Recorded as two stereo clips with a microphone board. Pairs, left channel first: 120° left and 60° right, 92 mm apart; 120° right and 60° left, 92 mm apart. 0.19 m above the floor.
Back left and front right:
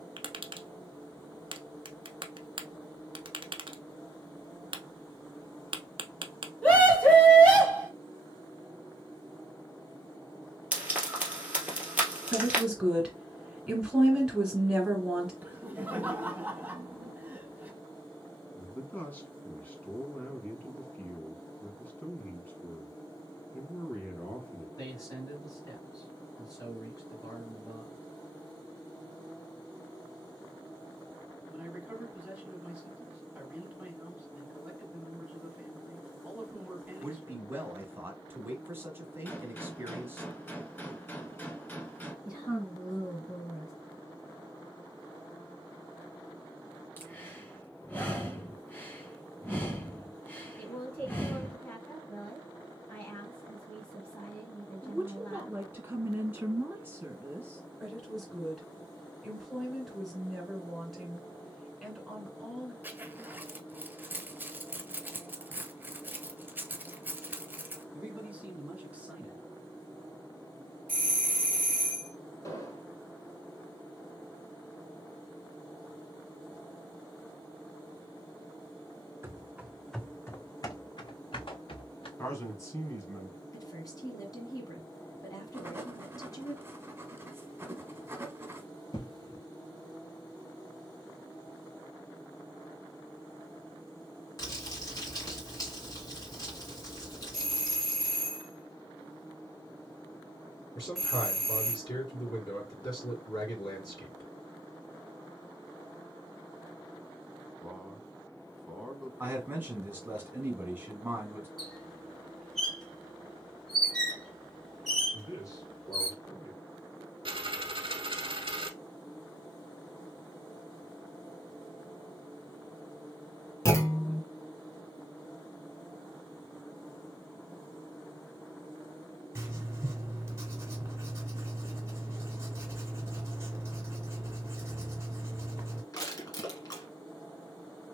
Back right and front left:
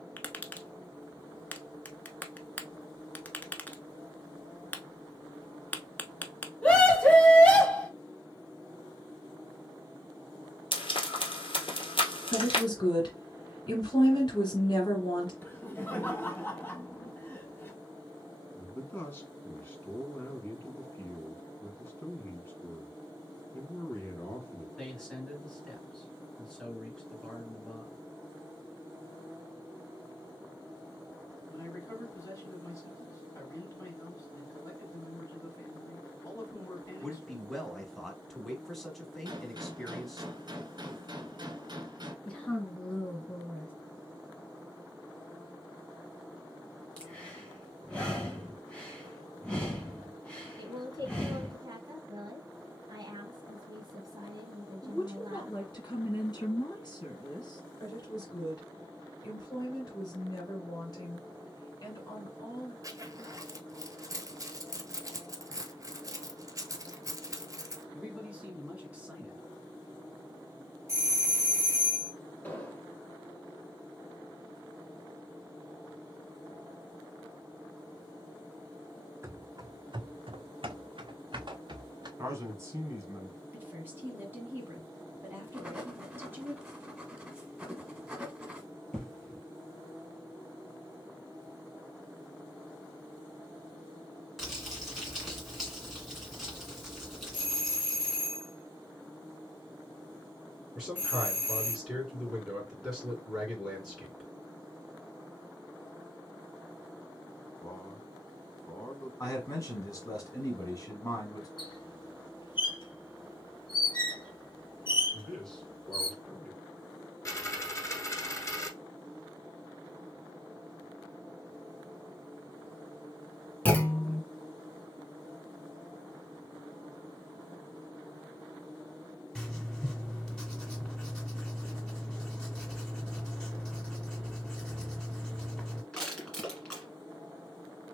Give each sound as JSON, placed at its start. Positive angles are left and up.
{"t": 0.2, "sound": "tapping", "azimuth_deg": -50, "distance_m": 0.6}
{"t": 6.6, "sound": "a scream", "azimuth_deg": 180, "distance_m": 1.5}
{"t": 10.7, "sound": "frying", "azimuth_deg": -135, "distance_m": 1.3}
{"t": 12.3, "sound": "a woman speaking", "azimuth_deg": -140, "distance_m": 2.0}
{"t": 15.4, "sound": "laughter", "azimuth_deg": -95, "distance_m": 1.0}
{"t": 18.6, "sound": "a man speaking", "azimuth_deg": -175, "distance_m": 1.5}
{"t": 24.8, "sound": "a man speaking", "azimuth_deg": 160, "distance_m": 2.5}
{"t": 31.5, "sound": "a man speaking", "azimuth_deg": -120, "distance_m": 1.7}
{"t": 37.0, "sound": "a man speaking", "azimuth_deg": -35, "distance_m": 1.1}
{"t": 39.2, "sound": "a gunshot", "azimuth_deg": 60, "distance_m": 1.3}
{"t": 42.2, "sound": "a woman speaking", "azimuth_deg": 165, "distance_m": 2.5}
{"t": 47.0, "sound": "breathing", "azimuth_deg": 170, "distance_m": 1.3}
{"t": 50.6, "sound": "a woman speaking", "azimuth_deg": 70, "distance_m": 1.7}
{"t": 54.8, "sound": "a woman speaking", "azimuth_deg": -125, "distance_m": 2.0}
{"t": 57.8, "sound": "a woman speaking", "azimuth_deg": -150, "distance_m": 2.0}
{"t": 62.8, "sound": "a zipper", "azimuth_deg": 10, "distance_m": 0.7}
{"t": 67.9, "sound": "a man speaking", "azimuth_deg": -5, "distance_m": 1.7}
{"t": 70.9, "sound": "a doorbell", "azimuth_deg": 65, "distance_m": 1.7}
{"t": 72.4, "sound": "an explosion", "azimuth_deg": 170, "distance_m": 1.6}
{"t": 79.2, "sound": "running footsteps", "azimuth_deg": 0, "distance_m": 0.6}
{"t": 82.2, "sound": "a man speaking", "azimuth_deg": 90, "distance_m": 1.6}
{"t": 83.5, "sound": "a woman speaking", "azimuth_deg": 115, "distance_m": 1.6}
{"t": 85.5, "sound": "writing", "azimuth_deg": -10, "distance_m": 1.0}
{"t": 88.9, "sound": "an explosion", "azimuth_deg": 160, "distance_m": 1.7}
{"t": 94.4, "sound": "crumpling", "azimuth_deg": 150, "distance_m": 2.5}
{"t": 97.3, "sound": "a doorbell", "azimuth_deg": 45, "distance_m": 1.8}
{"t": 100.8, "sound": "a man speaking", "azimuth_deg": 150, "distance_m": 2.5}
{"t": 107.6, "sound": "a man speaking", "azimuth_deg": -145, "distance_m": 1.2}
{"t": 109.2, "sound": "a man speaking", "azimuth_deg": -115, "distance_m": 1.6}
{"t": 111.6, "sound": "a squeak", "azimuth_deg": -150, "distance_m": 1.6}
{"t": 115.1, "sound": "a man speaking", "azimuth_deg": 160, "distance_m": 2.0}
{"t": 117.2, "sound": "a dropped coin", "azimuth_deg": -65, "distance_m": 0.9}
{"t": 123.7, "sound": "a clunk", "azimuth_deg": 175, "distance_m": 0.7}
{"t": 129.3, "sound": "writing", "azimuth_deg": -40, "distance_m": 1.4}
{"t": 135.9, "sound": "crushing", "azimuth_deg": 160, "distance_m": 1.5}